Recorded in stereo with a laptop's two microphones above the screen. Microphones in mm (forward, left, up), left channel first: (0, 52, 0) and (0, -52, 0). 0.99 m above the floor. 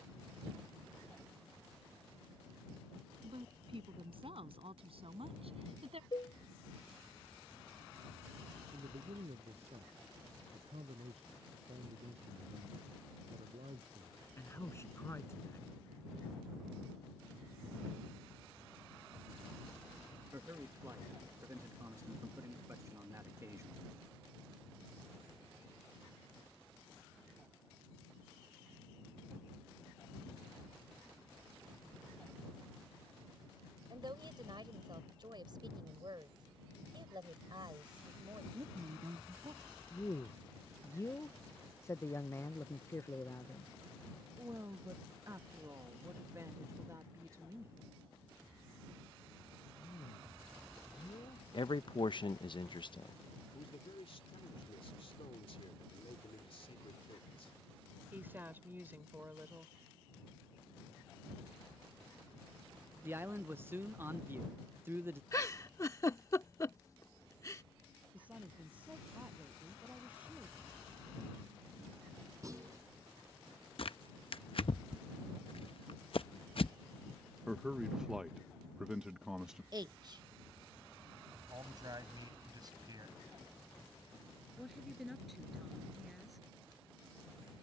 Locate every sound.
3.2 s a woman speaking: 55° right (ahead or behind); by 6.0 s 75° right (ahead or behind)
6.1 s a cowbell: 45° left (ahead or behind)
8.7 s a man speaking: 85° right
14.4 s a man speaking: 25° left (ahead or behind)
20.3 s a man speaking: 30° right (ahead or behind)
33.9 s a woman speaking: 45° right (ahead or behind)
38.5 s a woman speaking: 50° right (ahead or behind)
39.9 s a man speaking: 25° left (ahead or behind)
44.4 s a woman speaking: 30° right (ahead or behind)
49.8 s a man speaking: 55° left (ahead or behind)
51.5 s a man speaking: 50° left (ahead or behind)
53.5 s a man speaking: 65° left (ahead or behind)
58.1 s a woman speaking: 20° right (ahead or behind)
63.0 s a man speaking: 20° right (ahead or behind)
65.3 s a giggle: 30° left (ahead or behind)
68.1 s a woman speaking: 15° right (ahead or behind)
72.4 s a clunk: 30° right (ahead or behind)
73.8 s tearing paper: 60° left (ahead or behind)
77.5 s a man speaking: 5° right (ahead or behind)
79.7 s a woman speaking: 40° right (ahead or behind)
81.5 s a man speaking: 40° right (ahead or behind)
84.6 s a woman speaking: centre (ahead or behind)